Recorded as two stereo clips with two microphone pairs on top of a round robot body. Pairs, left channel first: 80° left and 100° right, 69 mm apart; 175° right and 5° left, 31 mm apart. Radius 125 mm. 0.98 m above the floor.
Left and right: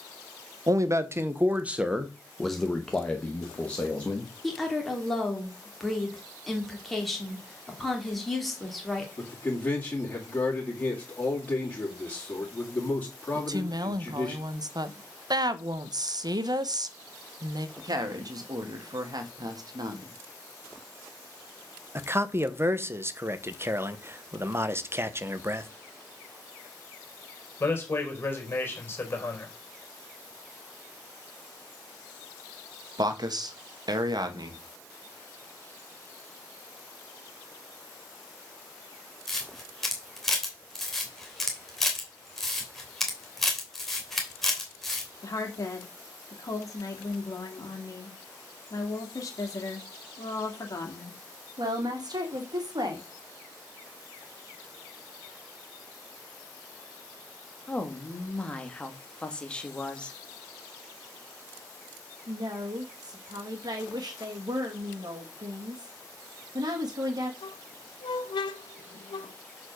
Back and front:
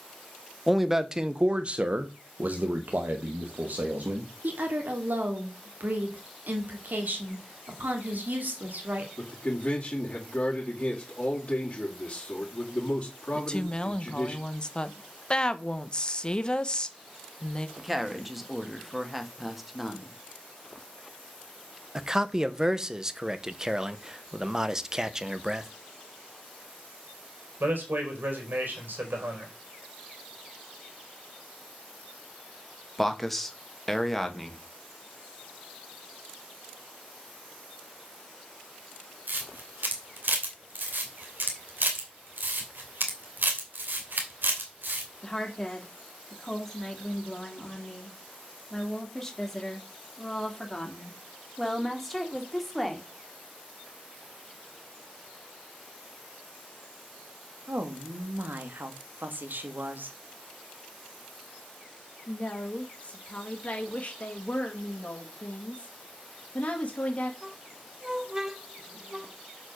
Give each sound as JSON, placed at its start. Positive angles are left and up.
{"t": 0.7, "sound": "a man speaking", "azimuth_deg": -75, "distance_m": 1.0}
{"t": 4.4, "sound": "a woman speaking", "azimuth_deg": -10, "distance_m": 3.5}
{"t": 9.2, "sound": "a man speaking", "azimuth_deg": 140, "distance_m": 3.0}
{"t": 13.3, "sound": "a woman speaking", "azimuth_deg": -110, "distance_m": 1.1}
{"t": 17.8, "sound": "a woman speaking", "azimuth_deg": -75, "distance_m": 1.8}
{"t": 21.9, "sound": "a man speaking", "azimuth_deg": -55, "distance_m": 1.1}
{"t": 27.6, "sound": "a man speaking", "azimuth_deg": 20, "distance_m": 4.0}
{"t": 33.0, "sound": "a man speaking", "azimuth_deg": -85, "distance_m": 1.7}
{"t": 39.3, "sound": "a camera shutter", "azimuth_deg": -10, "distance_m": 3.0}
{"t": 45.2, "sound": "a woman speaking", "azimuth_deg": 110, "distance_m": 3.0}
{"t": 51.6, "sound": "a woman speaking", "azimuth_deg": -80, "distance_m": 2.5}
{"t": 57.7, "sound": "a woman speaking", "azimuth_deg": 5, "distance_m": 1.8}
{"t": 62.3, "sound": "a woman speaking", "azimuth_deg": -125, "distance_m": 2.0}
{"t": 67.4, "sound": "a squeak", "azimuth_deg": 85, "distance_m": 0.6}